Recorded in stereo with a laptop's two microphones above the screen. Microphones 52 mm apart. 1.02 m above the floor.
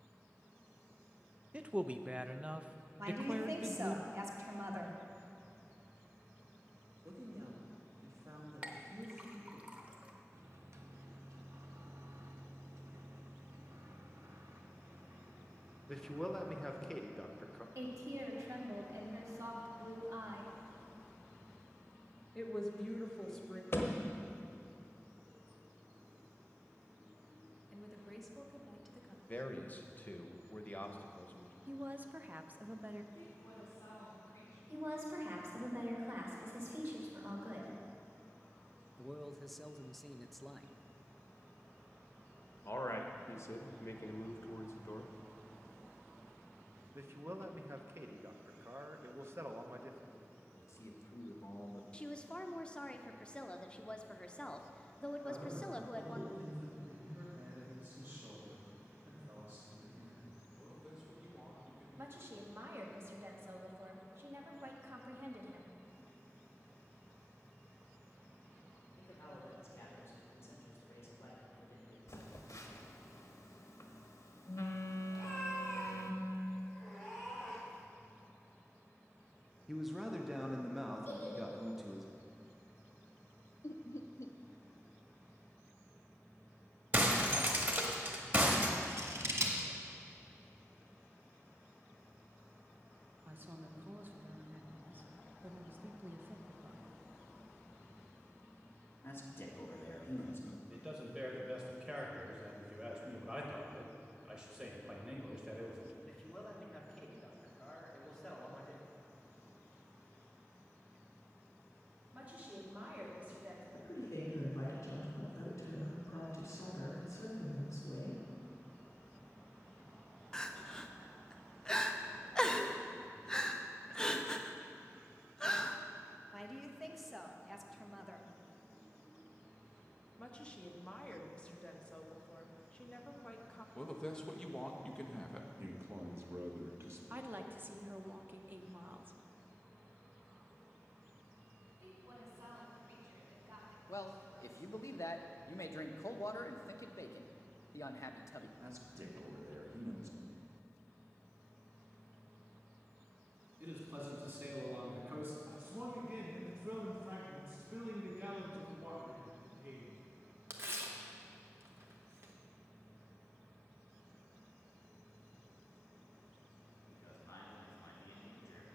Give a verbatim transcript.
It will be bad enough. Why do you think so? Asked her mother. Looking up, we found that a few people. If you will let me have Katie, Doctor Cook. A tear trembled in her soft blue eye. It was beautiful spring. And with a graceful goodbye to the company. Various, too, were the obstacles. He was perhaps of a better. He was perhaps of a better class, as his features were all good. The world has seldom seen its like. All right, he said, making a move towards the door. If you will let me have Katie, Doctor Carr, it will settle all my difficulties. See it through them all. She was far more sorry for Priscilla than she was for herself, though it was Priscilla who had won. Much as she admired Mister Denso before, she never quite comprehended him. He could elevate his captors and send his raised flag within his. He was rather down in the mouth when he got into his. I saw no cause for their unhappiness, but I was deeply affected by it. Ask Dick over there. He knows me. It doesn't bear the best of characters, and if you ask me what I thought of it, I should say in plain English that it was. If you will let me have Katie, Doctor Carr, it will settle all my difficulties. Much as she admired Mister Denso. He gave her the right judgment, though, to her pride to suffer and serve in this way. Why do you think so? Asked her mother. Much as she admired Mister Denso before, she never quite comprehended. Well, if that's what you want, you can have it. He inclines rather to. I'd like to see her walking eight miles. Well, if you believe that, you may drink cold water and think it bacon. The unhappy Tubby. Ask Dick over there. He knows me. It is pleasant to sail along the coast. I swung again in the thrilling fragments, spilling the gallons of the water. Hey.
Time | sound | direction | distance
1.5 | a man speaking | 25° right (ahead or behind) | 0.6 m
3.0 | a woman speaking | 60° right (ahead or behind) | 1.2 m
7.0 | a woman speaking | 65° right (ahead or behind) | 1.7 m
8.6 | a clink | 25° right (ahead or behind) | 0.7 m
10.3 | a microwave | 55° right (ahead or behind) | 0.6 m
15.9 | a man speaking | 10° left (ahead or behind) | 0.7 m
17.8 | a woman speaking | 70° right (ahead or behind) | 1.5 m
22.4 | a woman speaking | 10° left (ahead or behind) | 1.5 m
23.7 | a thud | 50° left (ahead or behind) | 1.0 m
27.7 | a woman speaking | centre (ahead or behind) | 1.6 m
29.3 | a man speaking | 30° left (ahead or behind) | 0.7 m
31.7 | a woman speaking | 35° right (ahead or behind) | 0.5 m
33.1 | a woman speaking | 65° left (ahead or behind) | 3.5 m
34.7 | a woman speaking | 55° right (ahead or behind) | 1.8 m
39.0 | a man speaking | centre (ahead or behind) | 0.5 m
42.6 | a man speaking | 55° left (ahead or behind) | 0.8 m
47.0 | a man speaking | 50° right (ahead or behind) | 0.7 m
50.5 | a man speaking | 60° left (ahead or behind) | 1.2 m
51.9 | a woman speaking | 20° left (ahead or behind) | 0.5 m
55.2 | a man speaking | 35° right (ahead or behind) | 2.5 m
60.6 | a woman speaking | 15° right (ahead or behind) | 4 m
62.0 | a woman speaking | 50° right (ahead or behind) | 1.6 m
69.0 | a man speaking | 50° left (ahead or behind) | 4 m
72.1 | a phone buzzing | 75° left (ahead or behind) | 0.9 m
75.1 | a cat meowing | centre (ahead or behind) | 3.5 m
79.7 | a man speaking | 5° right (ahead or behind) | 0.8 m
81.0 | a giggle | 35° left (ahead or behind) | 3 m
83.6 | laughter | 60° left (ahead or behind) | 0.6 m
86.9 | breaking glass | 35° right (ahead or behind) | 1.1 m
88.8 | scissors | 60° right (ahead or behind) | 1.5 m
93.2 | a woman speaking | 40° right (ahead or behind) | 1.0 m
99.0 | a man speaking | 45° left (ahead or behind) | 1.8 m
100.7 | a man speaking | 15° right (ahead or behind) | 0.8 m
106.0 | a man speaking | 10° left (ahead or behind) | 2.5 m
112.1 | a woman speaking | 30° right (ahead or behind) | 2.5 m
113.7 | a woman speaking | 70° left (ahead or behind) | 3 m
120.3 | crying | 10° left (ahead or behind) | 0.7 m
126.3 | a woman speaking | centre (ahead or behind) | 1.2 m
130.2 | a woman speaking | 20° left (ahead or behind) | 1.3 m
133.8 | a woman speaking | 15° left (ahead or behind) | 1.2 m
135.6 | a man speaking | 50° right (ahead or behind) | 1.2 m
137.1 | a woman speaking | 40° right (ahead or behind) | 0.6 m
141.8 | a woman speaking | 65° right (ahead or behind) | 3.5 m
143.9 | a man speaking | 65° left (ahead or behind) | 0.7 m
148.6 | a man speaking | 60° right (ahead or behind) | 1.3 m
153.6 | a man speaking | 45° right (ahead or behind) | 2 m
155.5 | a man speaking | 30° right (ahead or behind) | 1.5 m
160.5 | tearing paper | 55° right (ahead or behind) | 1.1 m
166.9 | a man speaking | 70° left (ahead or behind) | 3 m